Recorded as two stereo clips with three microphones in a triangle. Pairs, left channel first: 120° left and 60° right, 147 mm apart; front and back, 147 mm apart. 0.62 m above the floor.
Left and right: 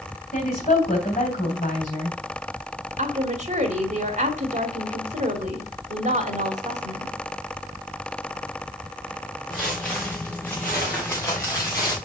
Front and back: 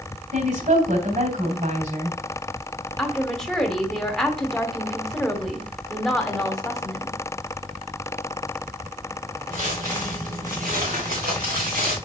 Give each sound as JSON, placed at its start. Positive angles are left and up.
{"t": 0.3, "sound": "a woman speaking", "azimuth_deg": 155, "distance_m": 3.5}
{"t": 3.0, "sound": "a woman speaking", "azimuth_deg": -85, "distance_m": 1.7}
{"t": 9.5, "sound": "footsteps", "azimuth_deg": -155, "distance_m": 4.0}